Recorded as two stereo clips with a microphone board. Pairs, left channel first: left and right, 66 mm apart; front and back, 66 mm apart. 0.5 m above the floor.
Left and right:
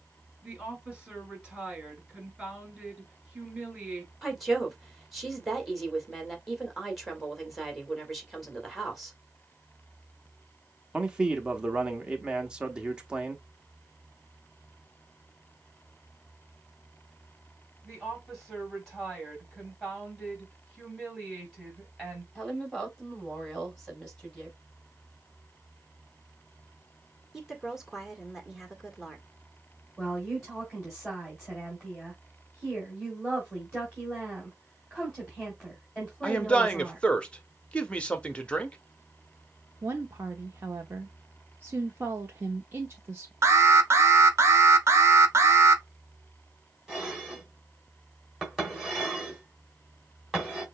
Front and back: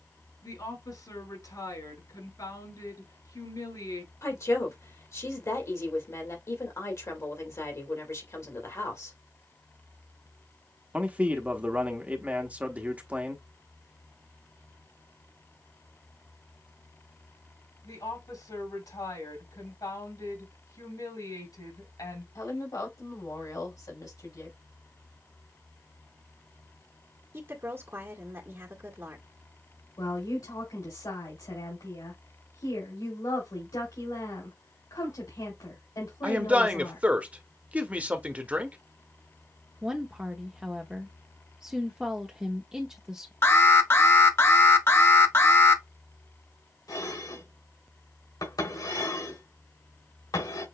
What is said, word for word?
The officer retired, confounded, humiliated. By Jove, she's that easy with men that even I tremble with anxiety whenever she comes into the house. Twenty feet above the running ape-man soared the huge plane. The officer retired, confounded, humiliated, and... Tell him about the memorial, said Mister Dick. Keep the girls quiet and let me have a good lark. Well, you talk and decide, said Anthea. Here, you lovely ducky lamb, come to Panther and play. I am dying of thirst. Give me something to drink. One party, however, soon followed him into the swamp.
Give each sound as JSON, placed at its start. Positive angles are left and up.
{"t": 0.4, "sound": "a woman speaking", "azimuth_deg": -15, "distance_m": 4.0}
{"t": 4.2, "sound": "a woman speaking", "azimuth_deg": 0, "distance_m": 1.8}
{"t": 10.9, "sound": "a man speaking", "azimuth_deg": -150, "distance_m": 0.9}
{"t": 17.8, "sound": "a woman speaking", "azimuth_deg": -5, "distance_m": 4.5}
{"t": 22.4, "sound": "a woman speaking", "azimuth_deg": 5, "distance_m": 3.0}
{"t": 27.3, "sound": "a woman speaking", "azimuth_deg": -170, "distance_m": 1.6}
{"t": 30.0, "sound": "a woman speaking", "azimuth_deg": -5, "distance_m": 3.0}
{"t": 36.2, "sound": "a man speaking", "azimuth_deg": 140, "distance_m": 0.9}
{"t": 39.8, "sound": "a woman speaking", "azimuth_deg": -110, "distance_m": 0.8}
{"t": 43.4, "sound": "an alarm", "azimuth_deg": -45, "distance_m": 0.9}
{"t": 46.9, "sound": "dishes clattering", "azimuth_deg": -5, "distance_m": 3.0}